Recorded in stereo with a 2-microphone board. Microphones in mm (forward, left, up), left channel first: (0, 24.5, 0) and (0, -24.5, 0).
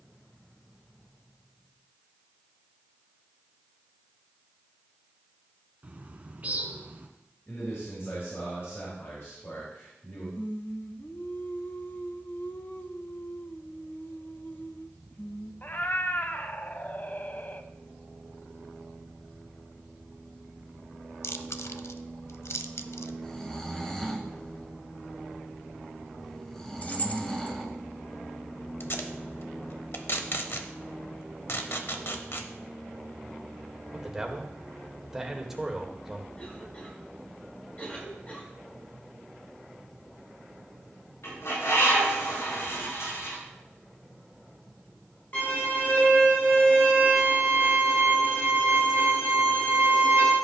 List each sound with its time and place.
5.8 s a bird: 35° right (ahead or behind), 1.5 m
7.5 s a man speaking: 55° left (ahead or behind), 5.5 m
10.4 s singing: 55° left (ahead or behind), 0.9 m
15.6 s a cat meowing: 45° left (ahead or behind), 0.7 m
21.2 s chewing: 75° left (ahead or behind), 0.6 m
23.2 s snoring: 10° left (ahead or behind), 1.9 m
26.8 s keys jangling: 35° left (ahead or behind), 1.0 m
28.8 s tape being pulled: 55° left (ahead or behind), 1.0 m
33.9 s a man speaking: 10° right (ahead or behind), 1.5 m
36.4 s a cough: 30° left (ahead or behind), 3.5 m
41.2 s a bird: 75° left (ahead or behind), 6.5 m
45.3 s a violin: 40° left (ahead or behind), 4.5 m